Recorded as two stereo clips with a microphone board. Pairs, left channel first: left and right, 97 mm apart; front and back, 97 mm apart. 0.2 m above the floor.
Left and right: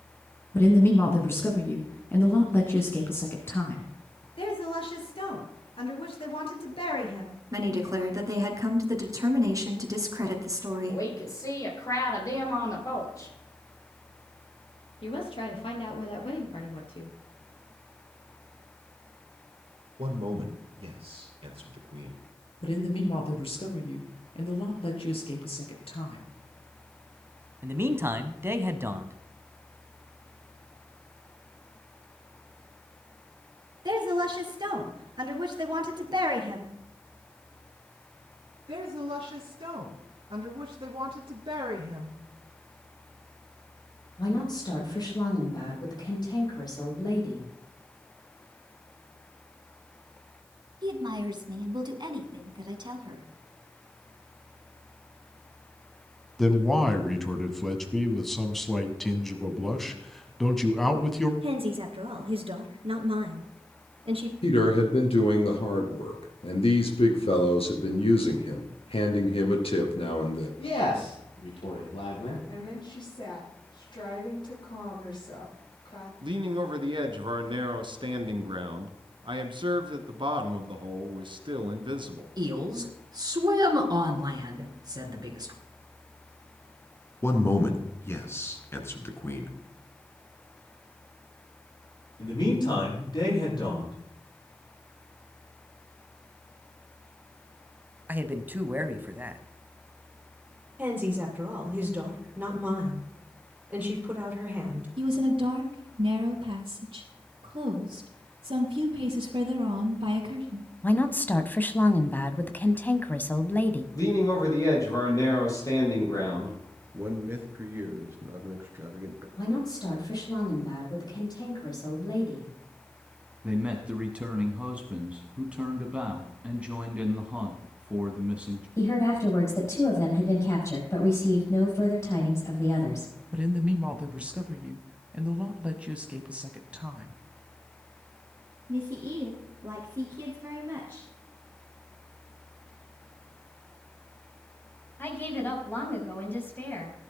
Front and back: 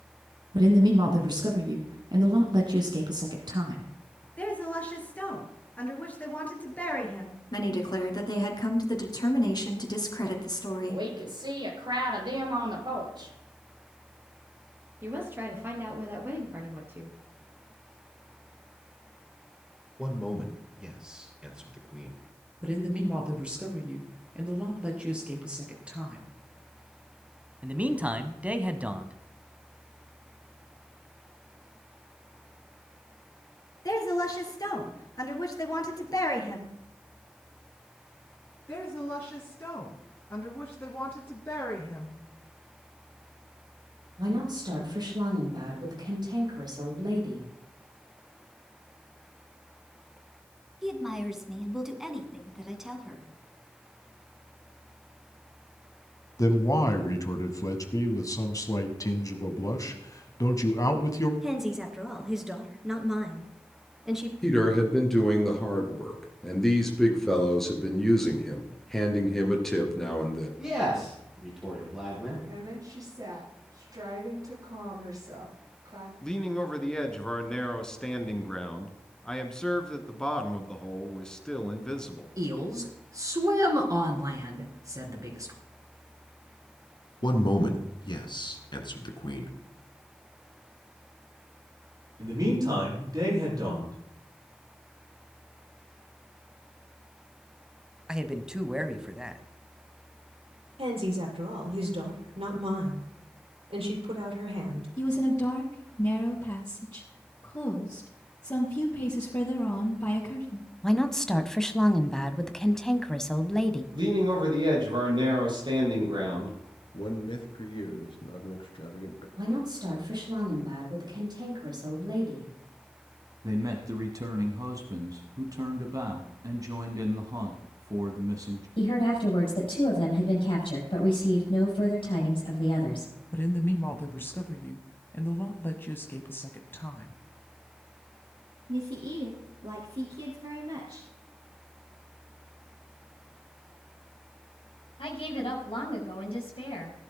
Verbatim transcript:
But in the meanwhile, they'll discover you, and they'll not let you escape a second time. There is a luscious stone, under which they wanted to bury him. Many declared that they had come to the determination to discredit the story. We could see a crowd of them on the porch. You must try to find out where that wedding party went to. One moment, yes, answered the queen. But in the meanwhile, they'll discover you, and they'll not let you escape a second time. In the meantime, day had dawned. There's a luscious stone, under which they wanted to bury him. There is a luscious stone, under which they wanted to bury him. Why not start for Schlangenbad with a cantankerous old lady? He admires me and will do anything that I tell her. Then why, retorted Fletchby with some slight tinge of a blush, don't you out with your... Pansy's, after all, his daughter, not mine. And she... Peter had been doing the hard work, and these big fellows had been using him, handing him a tip now and then. Yes, retorted Vladimir. And then she sat, striving to calm herself. Leaning over the edge of our narrow standing ground, I observed that the bottom of the hole was still invisible. Eels swim on land, said the biggest one. One moment, yes, answered the queen. In the meantime, day had dawned. I had been too wary for that. Pansy's, after all, his daughter, not mine. And she put out her hand. He was in a dark, narrow passage, closed, some few paces further on by a curtain. Why not start for Schlangenbad with a cantankerous old lady? Leaning over the edge of our narrow standing ground. One myth per year is not an extravagant. Why not start for Schlangenbad with a cantankerous old lady? They met the returning husbands, who turned about and joined in the hunt for the missing. He heard afterwards that two of them had been captured, but received no further tidings of the others. But in the meanwhile, they'll discover you, and they'll not let you escape a second time. Missy Edith likes sea kids very much. I gave it up long ago in despair.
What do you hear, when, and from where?
0.5 s a woman speaking: 150° left, 1.7 m
4.4 s a woman speaking: 75° left, 3.5 m
7.5 s a woman speaking: 40° right, 2.5 m
10.9 s a woman speaking: 140° left, 4.5 m
15.0 s a woman speaking: 115° left, 4 m
20.0 s a man speaking: 95° right, 3.5 m
22.6 s a woman speaking: 100° left, 4 m
27.6 s a man speaking: 120° right, 1.1 m
33.9 s a woman speaking: 50° right, 3 m
38.7 s a woman speaking: 70° right, 3 m
44.2 s a woman speaking: 135° left, 7.5 m
50.8 s a woman speaking: 95° right, 2 m
56.4 s a man speaking: 5° left, 1.7 m
61.4 s a woman speaking: 95° right, 2.5 m
64.4 s a man speaking: 85° left, 3 m
70.6 s a man speaking: 95° left, 6 m
72.5 s a woman speaking: 130° left, 9 m
76.2 s a man speaking: 80° right, 1.9 m
82.4 s a woman speaking: 130° right, 3 m
87.2 s a man speaking: 30° left, 2 m
92.2 s a man speaking: 130° left, 8 m
98.1 s a man speaking: 110° right, 1.0 m
100.8 s a woman speaking: 165° right, 5 m
105.0 s a woman speaking: 60° right, 4 m
110.8 s a woman speaking: 75° left, 1.0 m
113.9 s a man speaking: 145° left, 6 m
116.9 s a man speaking: 25° right, 3 m
119.4 s a woman speaking: 135° left, 7.5 m
123.4 s a man speaking: 160° right, 1.5 m
128.8 s a woman speaking: 35° left, 6 m
133.3 s a woman speaking: 30° right, 1.0 m
138.7 s a woman speaking: 150° right, 3 m
145.0 s a woman speaking: 25° left, 5 m